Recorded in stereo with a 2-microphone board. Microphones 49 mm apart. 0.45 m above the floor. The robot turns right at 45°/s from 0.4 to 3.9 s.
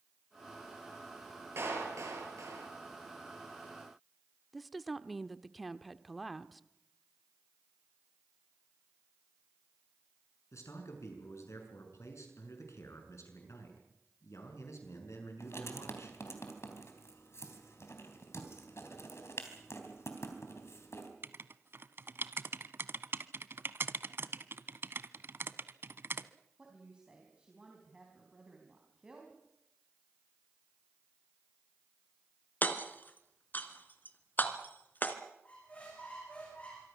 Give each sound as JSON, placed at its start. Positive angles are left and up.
{"t": 1.6, "sound": "a clap", "azimuth_deg": -125, "distance_m": 7.0}
{"t": 4.5, "sound": "a woman speaking", "side_deg": 0, "distance_m": 0.8}
{"t": 10.5, "sound": "a man speaking", "side_deg": 75, "distance_m": 6.0}
{"t": 15.4, "sound": "writing", "side_deg": 65, "distance_m": 3.5}
{"t": 21.2, "sound": "writing", "side_deg": -50, "distance_m": 0.8}
{"t": 26.6, "sound": "a woman speaking", "side_deg": -20, "distance_m": 4.0}
{"t": 32.6, "sound": "hammering", "side_deg": 40, "distance_m": 1.9}
{"t": 35.5, "sound": "a squeak", "side_deg": 30, "distance_m": 8.5}